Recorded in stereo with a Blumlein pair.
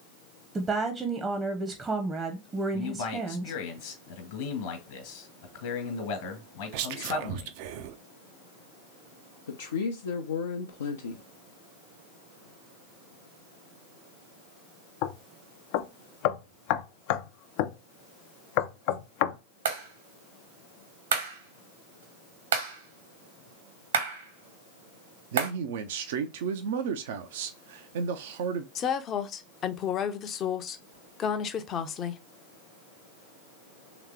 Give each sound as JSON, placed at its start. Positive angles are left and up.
{"t": 0.6, "sound": "a woman speaking", "azimuth_deg": -15, "distance_m": 0.9}
{"t": 2.7, "sound": "a man speaking", "azimuth_deg": 50, "distance_m": 1.4}
{"t": 6.7, "sound": "whispering", "azimuth_deg": -45, "distance_m": 0.6}
{"t": 9.5, "sound": "a woman speaking", "azimuth_deg": 65, "distance_m": 0.7}
{"t": 15.0, "sound": "knocking", "azimuth_deg": 45, "distance_m": 0.6}
{"t": 19.6, "sound": "a clap", "azimuth_deg": -60, "distance_m": 1.5}
{"t": 25.3, "sound": "a man speaking", "azimuth_deg": -55, "distance_m": 0.6}
{"t": 28.8, "sound": "a woman speaking", "azimuth_deg": 30, "distance_m": 0.7}